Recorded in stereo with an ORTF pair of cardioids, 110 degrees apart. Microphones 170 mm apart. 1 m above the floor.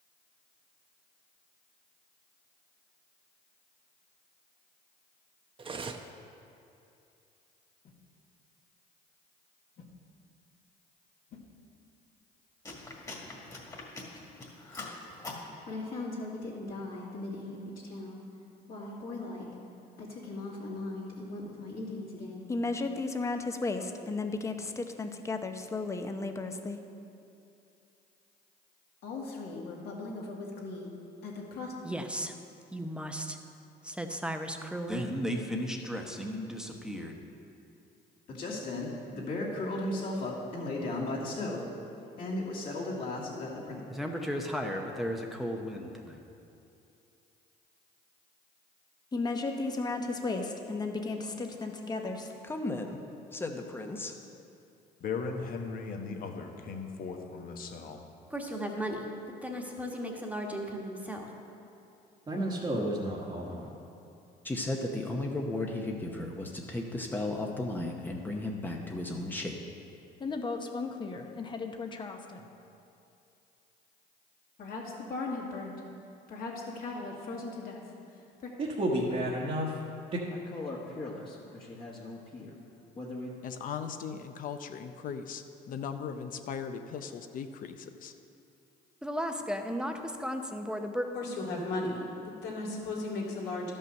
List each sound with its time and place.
5.6 s cutlery clinking: 30° right, 0.6 m
7.8 s a whoosh: 55° left, 1.4 m
12.7 s chewing: 20° left, 1.9 m
15.7 s a woman speaking: 55° left, 2.5 m
22.5 s a woman speaking: 15° left, 0.7 m
29.0 s a woman speaking: 65° left, 2 m
31.8 s a woman speaking: 5° right, 0.7 m
34.9 s a man speaking: 5° right, 1.1 m
38.3 s a man speaking: 55° left, 2.5 m
43.9 s a man speaking: straight ahead, 0.7 m
49.1 s a woman speaking: 25° left, 1.1 m
52.4 s a woman speaking: 15° left, 0.9 m
55.0 s a man speaking: 55° left, 1.3 m
58.3 s a woman speaking: 10° right, 1.3 m
62.3 s a man speaking: 25° right, 1.2 m
64.5 s a man speaking: 10° left, 0.8 m
70.2 s a woman speaking: 25° left, 0.9 m
74.6 s a woman speaking: 55° left, 2 m
78.6 s a man speaking: 45° right, 1.3 m
80.3 s a man speaking: 30° left, 1.4 m
83.4 s a woman speaking: 50° left, 0.6 m
89.0 s a woman speaking: 5° right, 0.7 m
91.1 s a woman speaking: 70° left, 2.5 m